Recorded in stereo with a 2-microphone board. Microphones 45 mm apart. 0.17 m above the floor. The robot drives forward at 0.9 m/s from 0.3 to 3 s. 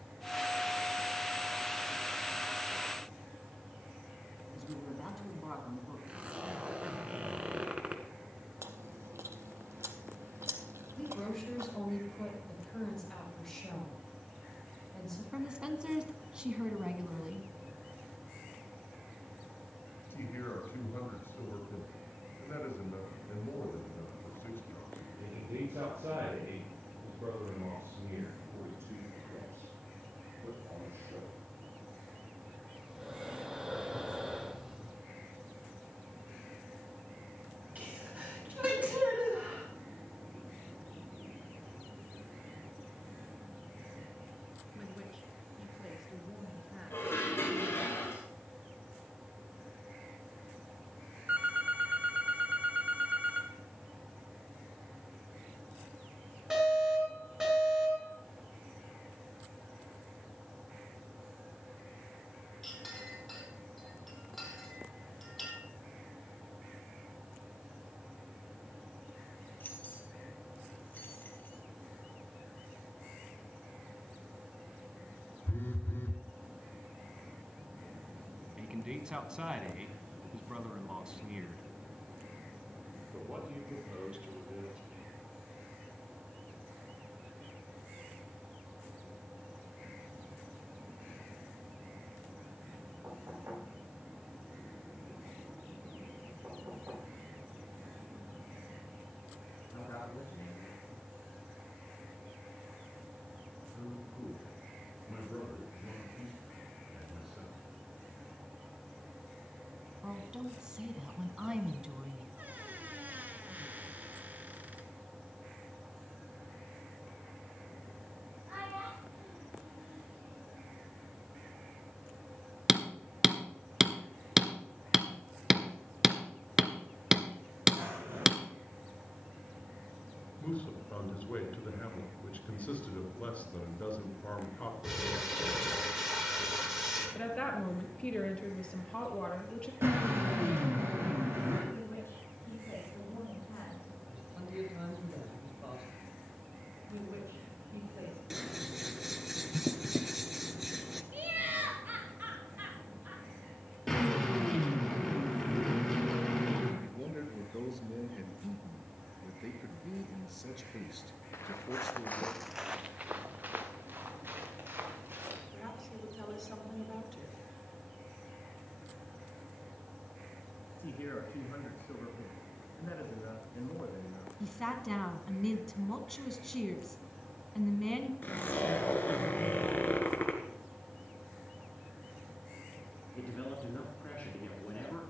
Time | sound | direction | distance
4.5 | a man speaking | 5° right (ahead or behind) | 1.7 m
6.1 | a zipper | 30° right (ahead or behind) | 1.4 m
8.6 | chewing | 75° right (ahead or behind) | 0.9 m
10.9 | a woman speaking | 10° left (ahead or behind) | 6.5 m
15.3 | a woman speaking | 20° right (ahead or behind) | 1.5 m
20.1 | a man speaking | 60° left (ahead or behind) | 3.5 m
25.2 | a man speaking | 70° right (ahead or behind) | 4.5 m
28.5 | a man speaking | 70° right (ahead or behind) | 7.5 m
32.8 | breathing | 15° right (ahead or behind) | 1.1 m
37.8 | a sneeze | 35° right (ahead or behind) | 9.5 m
44.8 | a woman speaking | 10° right (ahead or behind) | 2.5 m
46.9 | dishes clattering | 65° left (ahead or behind) | 7.5 m
51.3 | a phone ringing | 35° right (ahead or behind) | 1.4 m
56.5 | an alarm | 15° right (ahead or behind) | 4 m
62.6 | a clink | 5° left (ahead or behind) | 5 m
69.6 | keys jangling | 50° left (ahead or behind) | 2.5 m
75.5 | a phone buzzing | 55° left (ahead or behind) | 2.5 m
78.5 | a man speaking | 20° right (ahead or behind) | 1.2 m
83.1 | a man speaking | 20° right (ahead or behind) | 4 m
93.0 | knocking | 70° right (ahead or behind) | 9 m
99.7 | a man speaking | 70° left (ahead or behind) | 8 m
103.7 | a man speaking | 10° right (ahead or behind) | 3 m
110.0 | a woman speaking | 20° right (ahead or behind) | 1.2 m
112.3 | a squeak | 40° right (ahead or behind) | 0.9 m
118.5 | a child speaking | 40° right (ahead or behind) | 5.5 m
122.7 | hammering | 10° right (ahead or behind) | 1.0 m
127.8 | a drawer | 75° right (ahead or behind) | 6 m
130.4 | a man speaking | 35° left (ahead or behind) | 2.5 m
134.8 | crumpling | 5° right (ahead or behind) | 10 m
137.2 | a woman speaking | 25° left (ahead or behind) | 3 m
139.8 | a drill | 65° right (ahead or behind) | 7 m
141.7 | a woman speaking | 65° left (ahead or behind) | 8.5 m
144.1 | a man speaking | 20° right (ahead or behind) | 6 m
146.9 | a woman speaking | 75° right (ahead or behind) | 5.5 m
148.3 | scissors | 10° right (ahead or behind) | 0.8 m
151.1 | laughter | 45° right (ahead or behind) | 3 m
153.9 | a drill | 10° left (ahead or behind) | 3.5 m
156.8 | a man speaking | centre (ahead or behind) | 2 m
161.3 | footsteps | 85° left | 1.3 m
165.5 | a woman speaking | centre (ahead or behind) | 3 m
170.8 | a man speaking | 50° left (ahead or behind) | 1.9 m
174.4 | a woman speaking | 5° left (ahead or behind) | 1.2 m
178.2 | a zipper | 45° left (ahead or behind) | 1.7 m
183.2 | a man speaking | 35° left (ahead or behind) | 2 m